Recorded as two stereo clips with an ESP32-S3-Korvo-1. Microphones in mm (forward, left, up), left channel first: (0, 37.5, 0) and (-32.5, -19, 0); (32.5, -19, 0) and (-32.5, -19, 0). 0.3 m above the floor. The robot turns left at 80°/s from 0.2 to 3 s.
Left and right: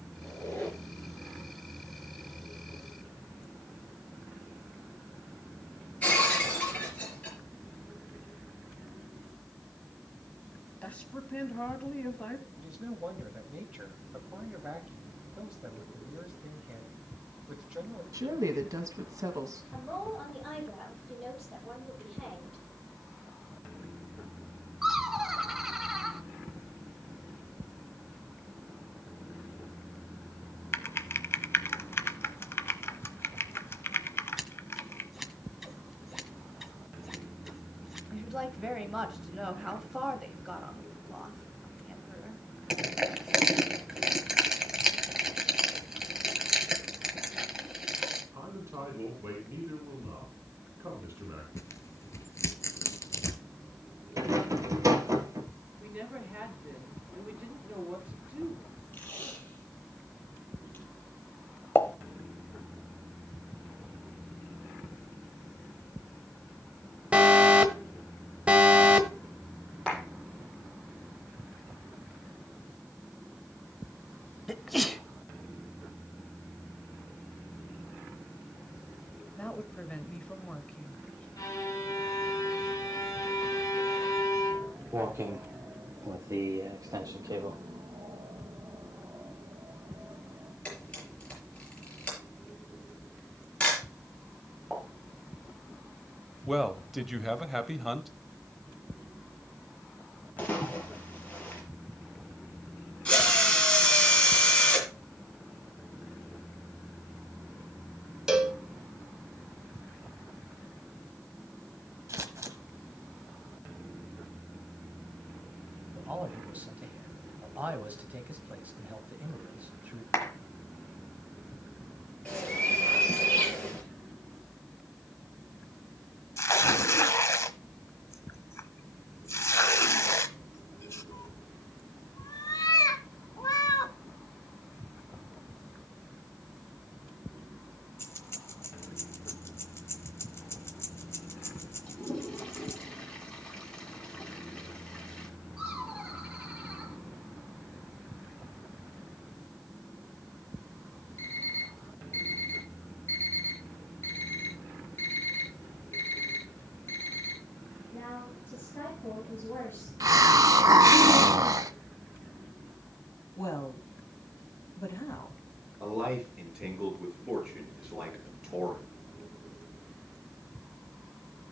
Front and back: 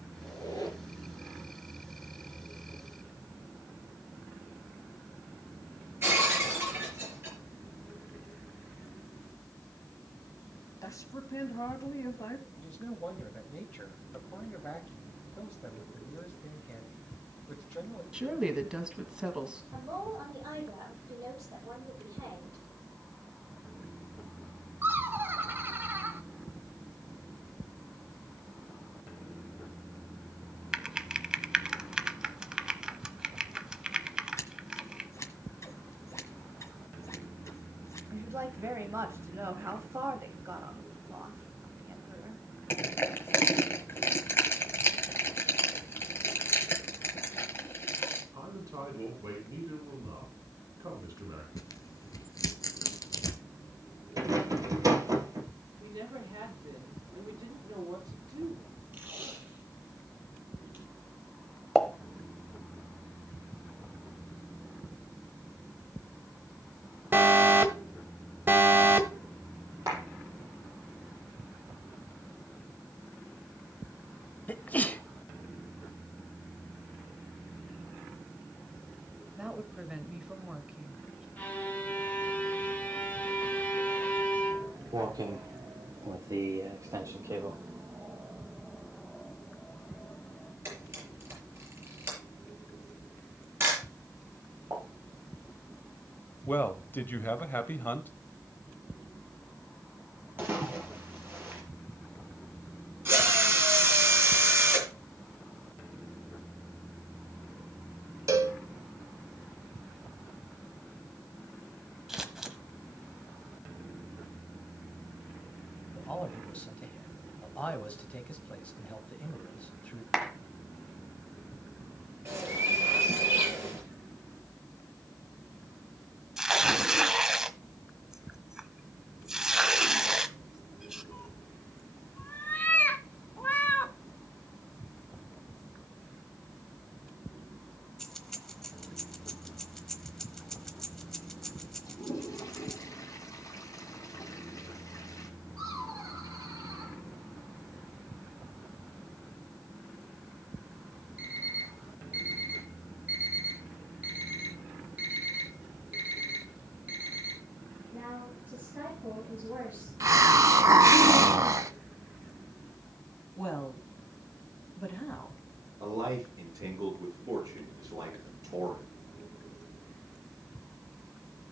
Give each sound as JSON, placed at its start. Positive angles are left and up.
{"t": 0.2, "sound": "a squeak", "azimuth_deg": 30, "distance_m": 3.5}
{"t": 6.0, "sound": "breaking glass", "azimuth_deg": 130, "distance_m": 4.0}
{"t": 10.8, "sound": "a woman speaking", "azimuth_deg": -5, "distance_m": 2.5}
{"t": 12.6, "sound": "a man speaking", "azimuth_deg": -60, "distance_m": 1.9}
{"t": 18.1, "sound": "a woman speaking", "azimuth_deg": -105, "distance_m": 2.0}
{"t": 19.7, "sound": "a woman speaking", "azimuth_deg": 150, "distance_m": 7.5}
{"t": 24.8, "sound": "laughter", "azimuth_deg": 165, "distance_m": 1.2}
{"t": 30.7, "sound": "typing on a keyboard", "azimuth_deg": 105, "distance_m": 0.7}
{"t": 34.4, "sound": "scissors", "azimuth_deg": -35, "distance_m": 1.4}
{"t": 38.1, "sound": "a woman speaking", "azimuth_deg": 160, "distance_m": 1.6}
{"t": 42.7, "sound": "crushing", "azimuth_deg": -40, "distance_m": 1.6}
{"t": 48.3, "sound": "a man speaking", "azimuth_deg": -165, "distance_m": 3.5}
{"t": 51.6, "sound": "tearing paper", "azimuth_deg": 20, "distance_m": 1.0}
{"t": 54.2, "sound": "a rattle", "azimuth_deg": -155, "distance_m": 1.9}
{"t": 55.8, "sound": "a woman speaking", "azimuth_deg": 170, "distance_m": 5.0}
{"t": 58.9, "sound": "tape being pulled", "azimuth_deg": 125, "distance_m": 4.5}
{"t": 61.8, "sound": "a pop", "azimuth_deg": 80, "distance_m": 0.8}
{"t": 67.1, "sound": "an alarm", "azimuth_deg": -175, "distance_m": 1.3}
{"t": 69.9, "sound": "a clap", "azimuth_deg": 150, "distance_m": 8.0}
{"t": 74.5, "sound": "a sneeze", "azimuth_deg": -30, "distance_m": 0.9}
{"t": 79.3, "sound": "a woman speaking", "azimuth_deg": 115, "distance_m": 1.1}
{"t": 81.4, "sound": "a violin", "azimuth_deg": 60, "distance_m": 2.5}
{"t": 84.5, "sound": "footsteps", "azimuth_deg": -175, "distance_m": 3.5}
{"t": 90.7, "sound": "a camera shutter", "azimuth_deg": 135, "distance_m": 6.0}
{"t": 94.7, "sound": "a pop", "azimuth_deg": 150, "distance_m": 6.0}
{"t": 96.5, "sound": "a man speaking", "azimuth_deg": -35, "distance_m": 1.1}
{"t": 100.4, "sound": "a splash", "azimuth_deg": 125, "distance_m": 3.5}
{"t": 103.0, "sound": "a drill", "azimuth_deg": 130, "distance_m": 2.5}
{"t": 108.3, "sound": "a cowbell", "azimuth_deg": 165, "distance_m": 1.4}
{"t": 112.1, "sound": "scissors", "azimuth_deg": -100, "distance_m": 1.4}
{"t": 116.0, "sound": "a man speaking", "azimuth_deg": -65, "distance_m": 1.7}
{"t": 120.1, "sound": "a clap", "azimuth_deg": 95, "distance_m": 1.7}
{"t": 122.2, "sound": "a bird", "azimuth_deg": 130, "distance_m": 4.0}
{"t": 126.4, "sound": "tearing paper", "azimuth_deg": 100, "distance_m": 0.6}
{"t": 131.1, "sound": "a cat meowing", "azimuth_deg": 60, "distance_m": 0.9}
{"t": 138.0, "sound": "keys jangling", "azimuth_deg": 80, "distance_m": 1.1}
{"t": 141.9, "sound": "a toilet flushing", "azimuth_deg": -10, "distance_m": 2.5}
{"t": 145.6, "sound": "laughter", "azimuth_deg": 165, "distance_m": 5.5}
{"t": 151.2, "sound": "an alarm clock", "azimuth_deg": 115, "distance_m": 4.5}
{"t": 157.9, "sound": "a woman speaking", "azimuth_deg": 115, "distance_m": 5.0}
{"t": 160.0, "sound": "a hiss", "azimuth_deg": -145, "distance_m": 0.6}
{"t": 163.4, "sound": "a woman speaking", "azimuth_deg": 65, "distance_m": 2.0}
{"t": 165.8, "sound": "a man speaking", "azimuth_deg": 160, "distance_m": 5.5}